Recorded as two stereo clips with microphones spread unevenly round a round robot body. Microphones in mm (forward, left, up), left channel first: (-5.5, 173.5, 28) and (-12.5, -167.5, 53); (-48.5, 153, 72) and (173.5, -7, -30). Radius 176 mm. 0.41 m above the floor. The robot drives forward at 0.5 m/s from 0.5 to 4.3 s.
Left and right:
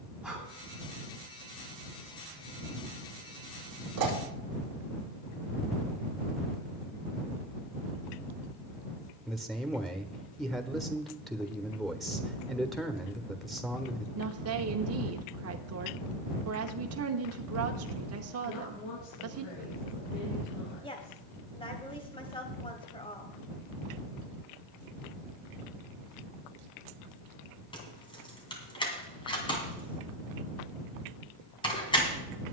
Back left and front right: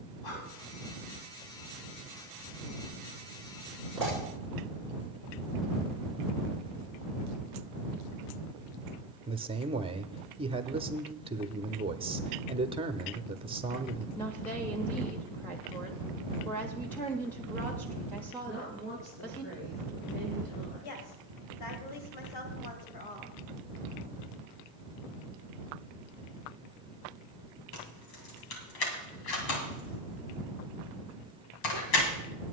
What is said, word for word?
In the same way, he had listened to the human voice, and determined that the song of the... Not they, indeed, cried Thorpe, for as we turned into Broad Street, I saw Not them. Once but he... many times. Yes, and I've released myself once for all.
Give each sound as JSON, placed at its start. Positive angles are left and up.
{"t": 0.2, "sound": "breathing", "azimuth_deg": 180, "distance_m": 6.5}
{"t": 4.0, "sound": "a pop", "azimuth_deg": -130, "distance_m": 7.5}
{"t": 9.3, "sound": "a man speaking", "azimuth_deg": 5, "distance_m": 1.2}
{"t": 14.2, "sound": "a woman speaking", "azimuth_deg": -105, "distance_m": 1.0}
{"t": 18.4, "sound": "a woman speaking", "azimuth_deg": 90, "distance_m": 6.0}
{"t": 20.8, "sound": "a woman speaking", "azimuth_deg": 160, "distance_m": 2.5}
{"t": 27.7, "sound": "keys jangling", "azimuth_deg": 165, "distance_m": 2.5}